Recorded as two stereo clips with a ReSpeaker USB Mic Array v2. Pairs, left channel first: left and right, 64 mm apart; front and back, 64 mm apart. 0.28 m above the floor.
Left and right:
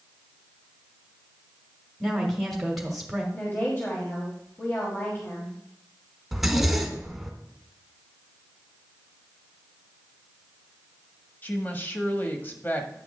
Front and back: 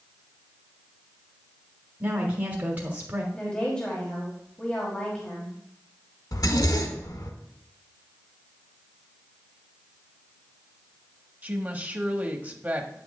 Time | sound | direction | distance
2.0 | a woman speaking | 175° right | 1.2 m
3.3 | a woman speaking | 65° left | 1.7 m
6.3 | a zipper | straight ahead | 0.9 m
11.4 | a woman speaking | 130° left | 1.1 m